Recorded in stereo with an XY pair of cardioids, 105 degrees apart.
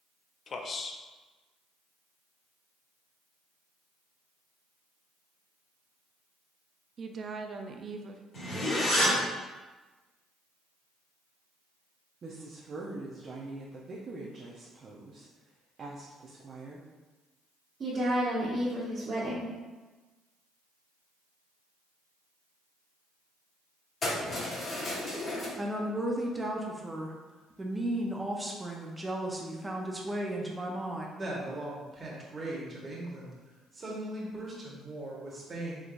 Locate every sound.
0.5 s a man speaking: 45° left, 0.7 m
7.0 s a woman speaking: 45° right, 0.6 m
8.3 s a zipper: 45° left, 2 m
12.2 s a woman speaking: 40° right, 0.7 m
17.8 s a woman speaking: 40° right, 1.4 m
24.0 s keys jangling: 40° left, 1.9 m
25.6 s a woman speaking: 15° right, 0.9 m
31.2 s a woman speaking: 30° right, 1.5 m